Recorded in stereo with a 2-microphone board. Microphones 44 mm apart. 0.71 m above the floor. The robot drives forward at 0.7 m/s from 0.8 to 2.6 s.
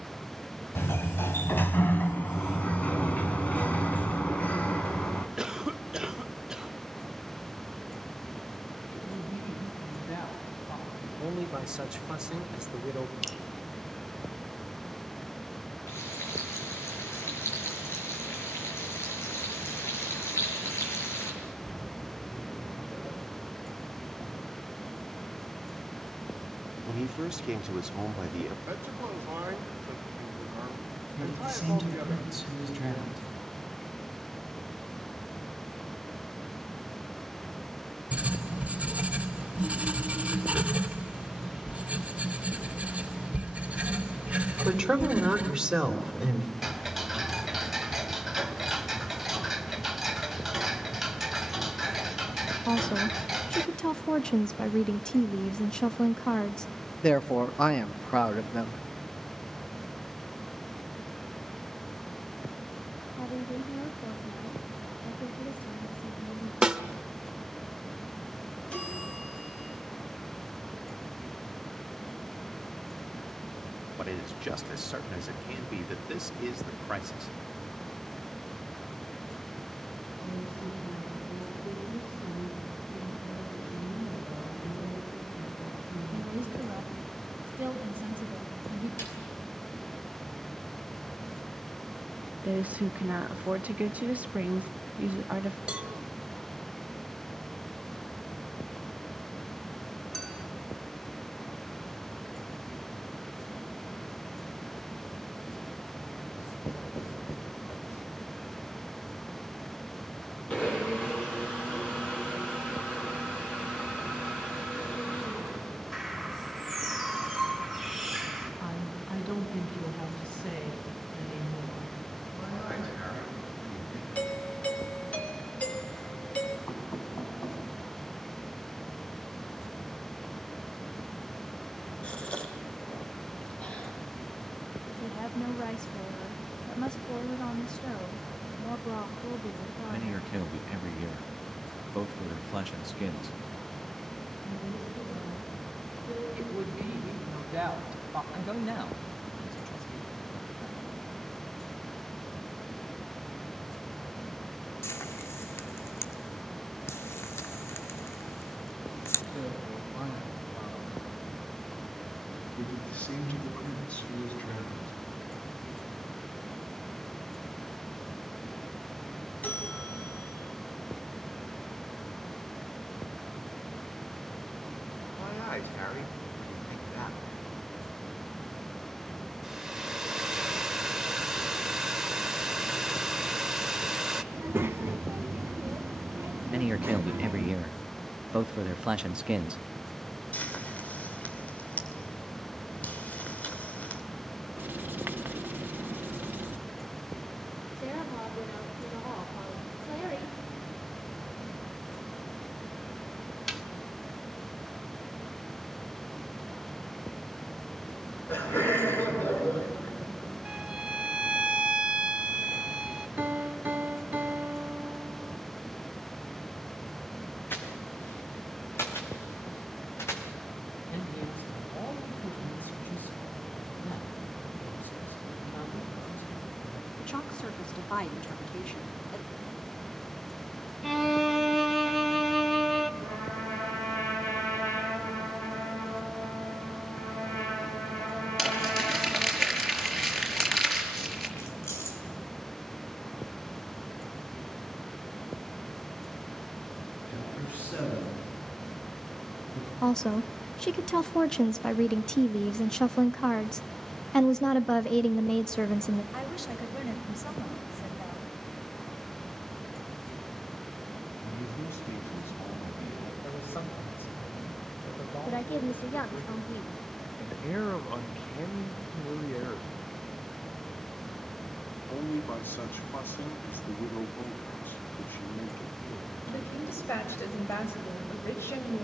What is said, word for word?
Only by such fussing as the widow. When he first came to his home by the... That's a clothesline. But at the same to the prince who was drowned. But trouble not yourself, and also, she could tell fortunes by reading tea leaves and shuffling cards. Therefore, I am proud of them. Having been here a fortnight, I think it is time I sent you a letter. But it is just as certain as it can be that this is the crisis. He raised her up, still insensible, and he... Those who cannot afford to go to the springs use artificial... I don't think you'll have to say any more. Why not, Harry? What do you think? If you have no rice boiler, but must boil it on the stove, more broth will be required. Many are killed every year, both for their flesh and skins. I raised her up. Still, it would be, no doubt. Uh, I'm going now. The prince entrusts me with important matter. Therefore, I am proud of them. We did the same to the prince who was drowned. My eyes, Harry. What do you think of that? Many are killed every year, both for their flesh and skins. Sarah Maud went out through the hall calling, "Clary!" And here's to all the accoutrements which you saw upon the map, of horses, of mounted guards, and of... The chalk surface defied interpretation. At Chapter seven. Also, she could tell fortunes by reading tea leaves and shuffling cards, and was not above aiding the maidservants in the... I wish I could learn it from someone, said Belle. When he first came to his home by the... There was some fancy in him, but the law... Could I give Mister Young some view? An air of uncanny familiarity. Only by such fussing as the widow Bogart's could she make it. The king dispatched as ambassador a rich young lord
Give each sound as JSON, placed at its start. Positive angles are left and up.
{"t": 0.8, "sound": "a sliding door", "side_deg": 70, "distance_m": 1.3}
{"t": 5.4, "sound": "a cough", "side_deg": -15, "distance_m": 1.3}
{"t": 8.9, "sound": "a woman speaking", "side_deg": 45, "distance_m": 5.5}
{"t": 11.2, "sound": "a man speaking", "side_deg": -20, "distance_m": 1.9}
{"t": 13.2, "sound": "dripping", "side_deg": 0, "distance_m": 0.7}
{"t": 15.9, "sound": "frying", "side_deg": 75, "distance_m": 7.5}
{"t": 21.4, "sound": "a splash", "side_deg": 10, "distance_m": 6.5}
{"t": 26.9, "sound": "a man speaking", "side_deg": -10, "distance_m": 1.1}
{"t": 28.7, "sound": "a man speaking", "side_deg": -55, "distance_m": 2.0}
{"t": 31.2, "sound": "a man speaking", "side_deg": 0, "distance_m": 6.5}
{"t": 38.1, "sound": "writing", "side_deg": -30, "distance_m": 2.5}
{"t": 44.6, "sound": "a woman speaking", "side_deg": -15, "distance_m": 3.0}
{"t": 46.6, "sound": "ticking", "side_deg": -10, "distance_m": 1.2}
{"t": 52.7, "sound": "a woman speaking", "side_deg": 15, "distance_m": 0.7}
{"t": 57.0, "sound": "a man speaking", "side_deg": 20, "distance_m": 0.6}
{"t": 63.2, "sound": "a woman speaking", "side_deg": 35, "distance_m": 1.2}
{"t": 66.6, "sound": "a snare drum", "side_deg": -15, "distance_m": 1.2}
{"t": 68.7, "sound": "a bell", "side_deg": 25, "distance_m": 5.0}
{"t": 74.0, "sound": "a man speaking", "side_deg": -10, "distance_m": 1.1}
{"t": 80.2, "sound": "a woman speaking", "side_deg": 75, "distance_m": 9.0}
{"t": 86.1, "sound": "a woman speaking", "side_deg": -30, "distance_m": 3.5}
{"t": 89.0, "sound": "a snare drum", "side_deg": 60, "distance_m": 6.5}
{"t": 92.4, "sound": "a woman speaking", "side_deg": -35, "distance_m": 0.8}
{"t": 95.7, "sound": "a cowbell", "side_deg": -20, "distance_m": 2.0}
{"t": 100.1, "sound": "a clink", "side_deg": 10, "distance_m": 4.5}
{"t": 106.3, "sound": "writing", "side_deg": 80, "distance_m": 3.0}
{"t": 110.5, "sound": "a blender", "side_deg": 30, "distance_m": 9.5}
{"t": 115.9, "sound": "a bird", "side_deg": 0, "distance_m": 4.0}
{"t": 118.6, "sound": "a woman speaking", "side_deg": 15, "distance_m": 6.0}
{"t": 122.3, "sound": "a man speaking", "side_deg": 15, "distance_m": 9.0}
{"t": 124.2, "sound": "a doorbell", "side_deg": 30, "distance_m": 3.0}
{"t": 126.7, "sound": "knocking", "side_deg": 70, "distance_m": 5.5}
{"t": 132.0, "sound": "a gasp", "side_deg": 30, "distance_m": 3.5}
{"t": 134.9, "sound": "a woman speaking", "side_deg": 15, "distance_m": 1.0}
{"t": 139.9, "sound": "a man speaking", "side_deg": 0, "distance_m": 1.2}
{"t": 144.4, "sound": "a woman speaking", "side_deg": 10, "distance_m": 9.5}
{"t": 146.3, "sound": "a woman speaking", "side_deg": -20, "distance_m": 4.0}
{"t": 148.3, "sound": "a man speaking", "side_deg": 10, "distance_m": 0.8}
{"t": 154.8, "sound": "frying", "side_deg": 80, "distance_m": 0.8}
{"t": 159.3, "sound": "a man speaking", "side_deg": 30, "distance_m": 4.0}
{"t": 162.6, "sound": "a man speaking", "side_deg": 35, "distance_m": 5.5}
{"t": 169.4, "sound": "a bell", "side_deg": 40, "distance_m": 3.5}
{"t": 175.2, "sound": "a man speaking", "side_deg": 55, "distance_m": 2.5}
{"t": 179.4, "sound": "a hair dryer", "side_deg": -10, "distance_m": 1.3}
{"t": 184.3, "sound": "a child speaking", "side_deg": -60, "distance_m": 0.5}
{"t": 186.5, "sound": "a man speaking", "side_deg": -20, "distance_m": 0.6}
{"t": 190.3, "sound": "frying", "side_deg": 35, "distance_m": 2.0}
{"t": 194.6, "sound": "writing", "side_deg": -50, "distance_m": 1.6}
{"t": 197.8, "sound": "a woman speaking", "side_deg": 15, "distance_m": 2.5}
{"t": 203.5, "sound": "a snare drum", "side_deg": 0, "distance_m": 1.7}
{"t": 207.9, "sound": "laughter", "side_deg": 55, "distance_m": 9.5}
{"t": 210.4, "sound": "a violin", "side_deg": -20, "distance_m": 0.9}
{"t": 213.2, "sound": "a piano", "side_deg": -45, "distance_m": 1.7}
{"t": 217.5, "sound": "footsteps", "side_deg": 55, "distance_m": 5.0}
{"t": 220.9, "sound": "a man speaking", "side_deg": 40, "distance_m": 3.0}
{"t": 227.0, "sound": "a woman speaking", "side_deg": 20, "distance_m": 1.3}
{"t": 230.8, "sound": "a violin", "side_deg": 0, "distance_m": 1.1}
{"t": 233.0, "sound": "a trumpet", "side_deg": 55, "distance_m": 9.5}
{"t": 238.4, "sound": "crumpling", "side_deg": 5, "distance_m": 5.0}
{"t": 241.4, "sound": "keys jangling", "side_deg": 85, "distance_m": 5.0}
{"t": 247.1, "sound": "a man speaking", "side_deg": 40, "distance_m": 9.5}
{"t": 249.8, "sound": "a woman speaking", "side_deg": 15, "distance_m": 0.7}
{"t": 256.1, "sound": "a woman speaking", "side_deg": 0, "distance_m": 3.0}
{"t": 261.2, "sound": "a man speaking", "side_deg": 75, "distance_m": 4.0}
{"t": 263.2, "sound": "a man speaking", "side_deg": 60, "distance_m": 4.0}
{"t": 265.3, "sound": "a woman speaking", "side_deg": 45, "distance_m": 0.8}
{"t": 267.2, "sound": "a man speaking", "side_deg": 15, "distance_m": 0.6}
{"t": 271.9, "sound": "a man speaking", "side_deg": 50, "distance_m": 1.7}
{"t": 276.3, "sound": "a woman speaking", "side_deg": 70, "distance_m": 4.0}